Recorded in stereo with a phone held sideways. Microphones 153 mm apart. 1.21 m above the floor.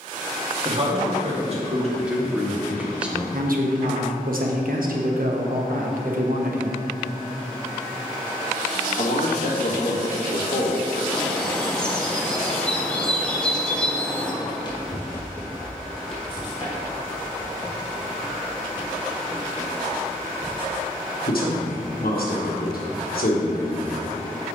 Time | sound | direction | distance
0.7 | a man speaking | 45° right (ahead or behind) | 1.6 m
2.0 | a man speaking | 5° right (ahead or behind) | 1.0 m
3.3 | a man speaking | 70° right (ahead or behind) | 0.9 m
9.0 | a man speaking | 65° left (ahead or behind) | 1.6 m
11.1 | a bird | 5° left (ahead or behind) | 0.7 m
14.4 | running footsteps | 35° left (ahead or behind) | 1.6 m
21.2 | a man speaking | 80° left | 1.1 m